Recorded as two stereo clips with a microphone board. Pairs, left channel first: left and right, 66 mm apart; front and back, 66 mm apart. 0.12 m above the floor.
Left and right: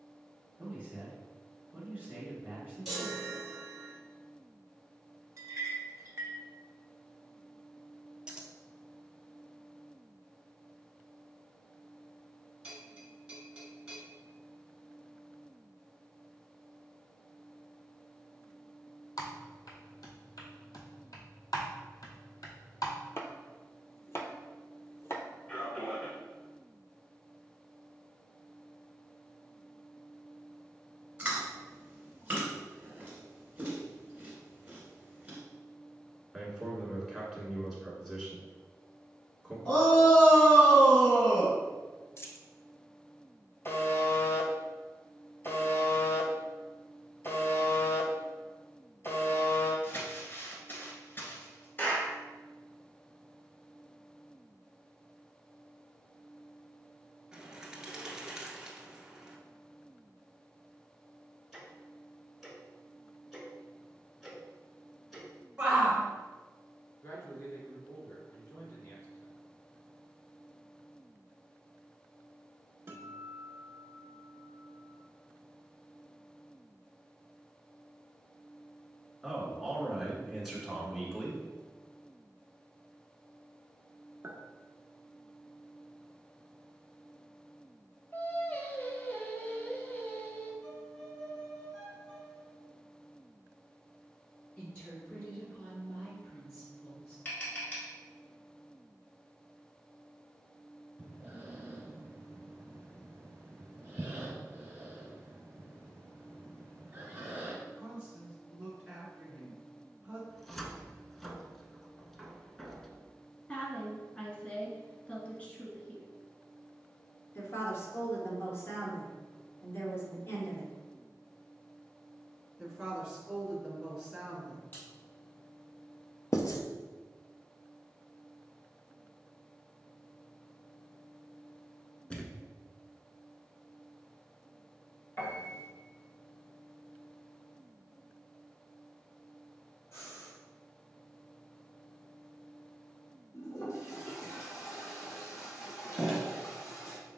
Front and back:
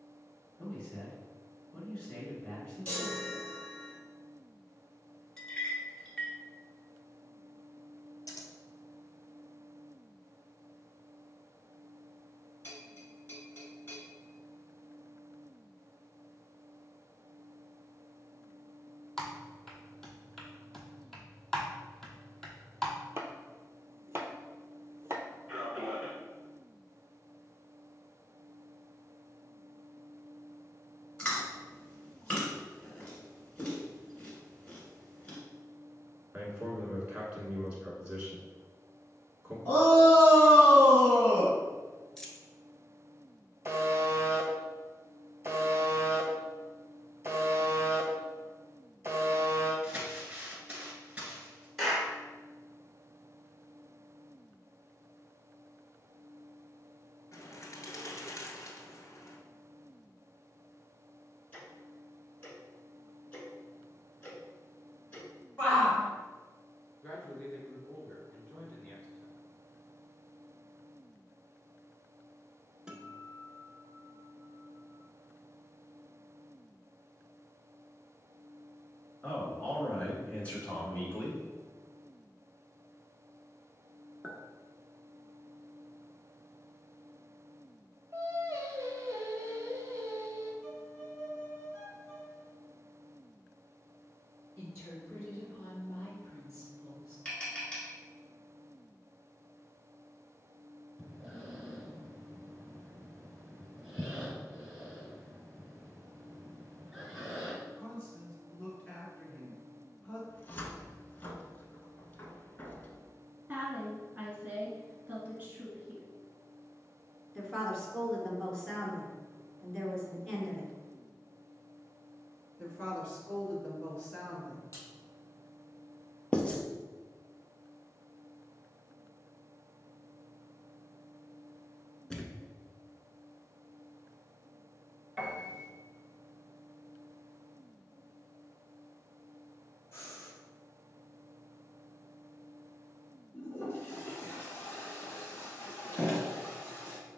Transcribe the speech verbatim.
Billy said, "What do you say to Babsy Duck?" Drop the weapon. I informed them of Captain Nemo's proposition. Cool. Oh! Wow! Gradually, they grew bolder and joined in the exercise. Oh, all right, answered Tom meekly. Interpreted upon my principles. Constance looked after him, hugged him. Having, I say, felt its truth here. Their father scolded them both soundly, and there was an end of it. Their father scolded them both soundly.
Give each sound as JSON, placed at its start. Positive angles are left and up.
{"t": 0.6, "sound": "a man speaking", "azimuth_deg": -45, "distance_m": 1.6}
{"t": 2.9, "sound": "a chime", "azimuth_deg": 10, "distance_m": 1.6}
{"t": 5.4, "sound": "a clink", "azimuth_deg": -75, "distance_m": 1.0}
{"t": 8.3, "sound": "scissors", "azimuth_deg": -15, "distance_m": 0.6}
{"t": 12.6, "sound": "a bell", "azimuth_deg": -25, "distance_m": 1.6}
{"t": 19.2, "sound": "typing on a keyboard", "azimuth_deg": 85, "distance_m": 0.8}
{"t": 23.2, "sound": "chopping", "azimuth_deg": 130, "distance_m": 0.6}
{"t": 25.5, "sound": "a man speaking", "azimuth_deg": 130, "distance_m": 1.1}
{"t": 31.2, "sound": "chewing", "azimuth_deg": -50, "distance_m": 1.5}
{"t": 36.3, "sound": "a man speaking", "azimuth_deg": -165, "distance_m": 1.1}
{"t": 39.6, "sound": "a shout", "azimuth_deg": 20, "distance_m": 1.9}
{"t": 42.2, "sound": "a dropped coin", "azimuth_deg": 80, "distance_m": 0.6}
{"t": 43.6, "sound": "a buzzer", "azimuth_deg": 135, "distance_m": 0.8}
{"t": 49.8, "sound": "crumpling", "azimuth_deg": 120, "distance_m": 1.2}
{"t": 51.8, "sound": "a clap", "azimuth_deg": 90, "distance_m": 1.5}
{"t": 57.3, "sound": "a bird", "azimuth_deg": -10, "distance_m": 0.8}
{"t": 61.5, "sound": "ticking", "azimuth_deg": 0, "distance_m": 1.6}
{"t": 65.6, "sound": "a shout", "azimuth_deg": -25, "distance_m": 1.2}
{"t": 67.0, "sound": "a man speaking", "azimuth_deg": 65, "distance_m": 1.8}
{"t": 72.9, "sound": "a guitar", "azimuth_deg": -105, "distance_m": 0.6}
{"t": 79.2, "sound": "a man speaking", "azimuth_deg": -5, "distance_m": 1.3}
{"t": 84.2, "sound": "a clink", "azimuth_deg": -85, "distance_m": 0.9}
{"t": 88.1, "sound": "singing", "azimuth_deg": 145, "distance_m": 0.8}
{"t": 90.6, "sound": "a violin", "azimuth_deg": 20, "distance_m": 2.0}
{"t": 94.6, "sound": "a woman speaking", "azimuth_deg": 55, "distance_m": 2.0}
{"t": 97.2, "sound": "tapping", "azimuth_deg": 55, "distance_m": 1.3}
{"t": 101.0, "sound": "breathing", "azimuth_deg": -95, "distance_m": 1.6}
{"t": 107.8, "sound": "a woman speaking", "azimuth_deg": -35, "distance_m": 1.8}
{"t": 110.3, "sound": "a cupboard door", "azimuth_deg": 10, "distance_m": 0.5}
{"t": 113.5, "sound": "a woman speaking", "azimuth_deg": 145, "distance_m": 1.3}
{"t": 117.3, "sound": "a woman speaking", "azimuth_deg": 80, "distance_m": 1.3}
{"t": 122.6, "sound": "a woman speaking", "azimuth_deg": -20, "distance_m": 1.6}
{"t": 124.7, "sound": "a crack", "azimuth_deg": 35, "distance_m": 1.9}
{"t": 126.3, "sound": "writing", "azimuth_deg": 70, "distance_m": 0.6}
{"t": 132.1, "sound": "a thud", "azimuth_deg": 60, "distance_m": 0.6}
{"t": 135.2, "sound": "a piano", "azimuth_deg": 95, "distance_m": 1.5}
{"t": 139.9, "sound": "breathing", "azimuth_deg": 45, "distance_m": 1.9}
{"t": 143.3, "sound": "a toilet flushing", "azimuth_deg": 55, "distance_m": 1.5}
{"t": 146.0, "sound": "dripping", "azimuth_deg": 10, "distance_m": 1.9}